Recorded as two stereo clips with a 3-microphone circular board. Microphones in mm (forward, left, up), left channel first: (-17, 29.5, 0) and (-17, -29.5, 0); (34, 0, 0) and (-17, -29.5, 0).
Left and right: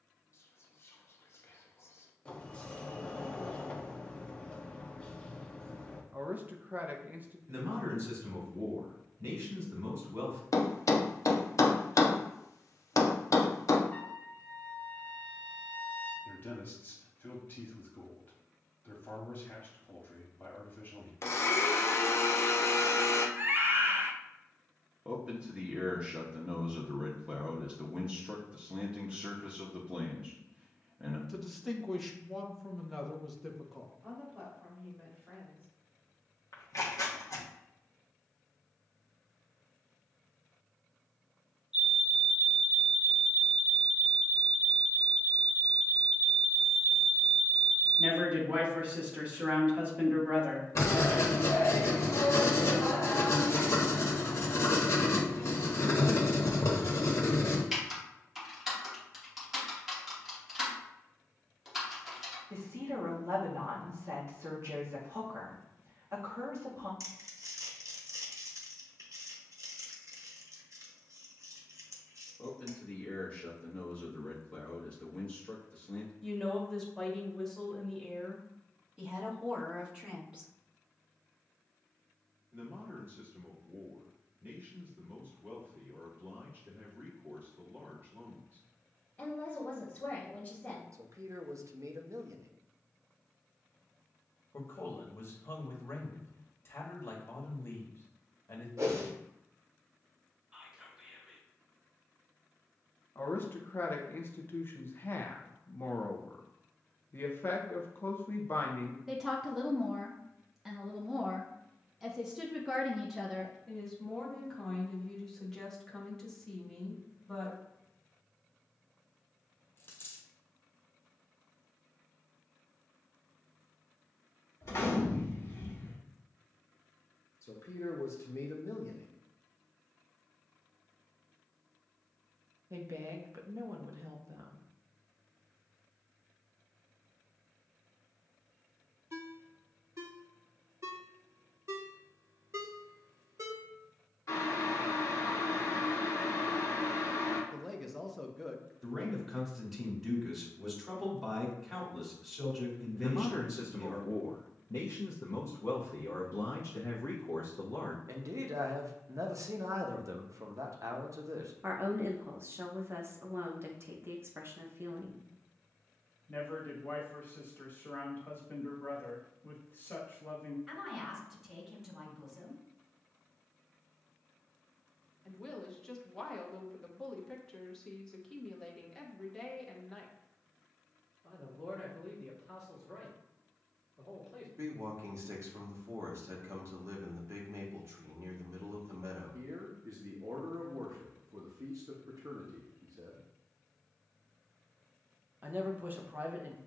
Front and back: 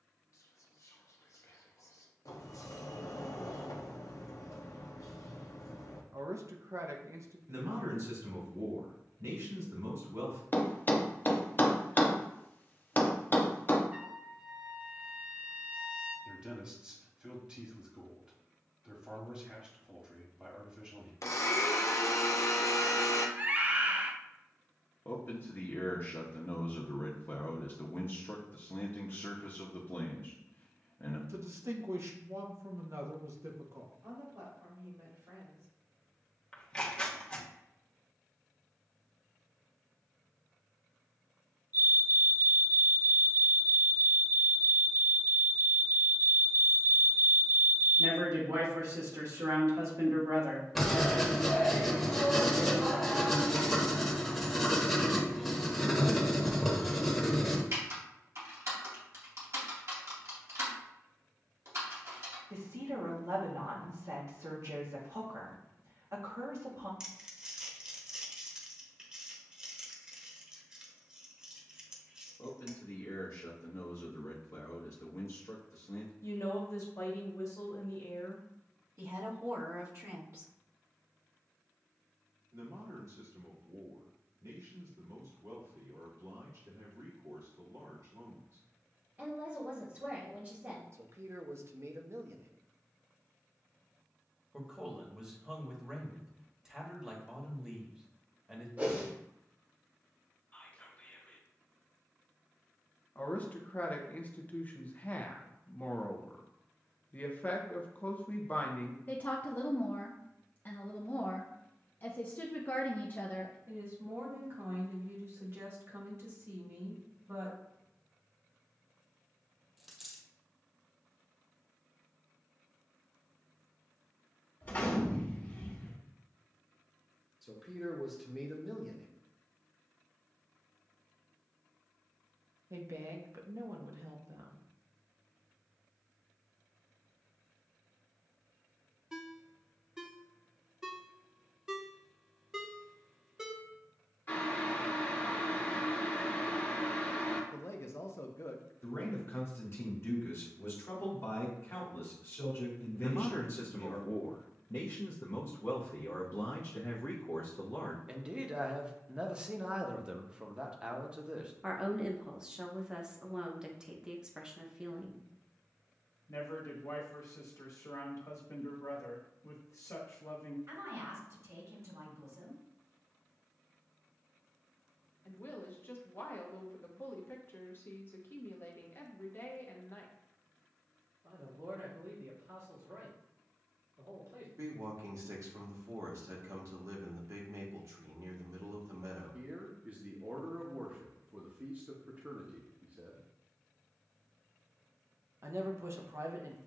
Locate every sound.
0.3 s whispering: 50° left, 0.9 m
2.2 s a sliding door: 20° left, 0.6 m
6.1 s a man speaking: 145° right, 0.6 m
7.5 s a man speaking: 125° right, 2.5 m
10.5 s a thud: 85° left, 0.6 m
13.9 s a trumpet: 145° left, 1.0 m
16.2 s a man speaking: 140° left, 1.5 m
21.2 s a blender: 55° left, 0.5 m
23.4 s a scream: 105° right, 0.7 m
25.1 s a man speaking: 20° right, 0.7 m
31.3 s a man speaking: straight behind, 0.9 m
34.0 s a woman speaking: 145° right, 2.5 m
36.5 s tearing paper: 100° left, 1.0 m
41.7 s a fire alarm: 155° right, 1.9 m
48.0 s a man speaking: 150° right, 1.6 m
50.8 s writing: 115° left, 1.3 m
57.7 s typing on a keyboard: 175° right, 1.5 m
62.5 s a woman speaking: 125° right, 1.6 m
67.0 s crumpling: 75° right, 0.9 m
72.4 s a man speaking: 25° left, 1.0 m
76.2 s a woman speaking: 10° left, 1.4 m
79.0 s a woman speaking: 160° right, 1.7 m
82.5 s a man speaking: 140° right, 1.8 m
89.2 s a woman speaking: 160° left, 1.4 m
90.9 s a man speaking: 110° right, 0.6 m
94.5 s a man speaking: 130° left, 1.3 m
98.8 s a whoosh: 95° right, 1.0 m
100.5 s whispering: 20° right, 1.2 m
103.2 s a man speaking: 75° left, 0.7 m
109.1 s a woman speaking: 5° right, 0.6 m
113.7 s a woman speaking: 175° left, 1.8 m
119.8 s a dropped coin: 125° left, 1.4 m
124.6 s a gunshot: 75° left, 1.5 m
127.4 s a man speaking: 120° left, 0.6 m
132.7 s a woman speaking: 120° right, 0.8 m
139.1 s a ringtone: 70° right, 0.6 m
144.3 s boiling: 80° left, 0.9 m
147.5 s a man speaking: straight ahead, 0.6 m
148.8 s a man speaking: straight ahead, 1.6 m
153.0 s a man speaking: 70° left, 1.0 m
158.1 s a man speaking: 75° right, 0.7 m
161.6 s a woman speaking: 75° right, 0.7 m
166.3 s a man speaking: 40° left, 1.3 m
170.7 s a woman speaking: 175° right, 2.5 m
175.2 s a woman speaking: 15° left, 0.9 m
181.2 s a man speaking: 170° right, 1.9 m
184.6 s a man speaking: 125° right, 1.3 m
189.3 s a man speaking: 90° right, 0.7 m
195.4 s a man speaking: 135° right, 0.6 m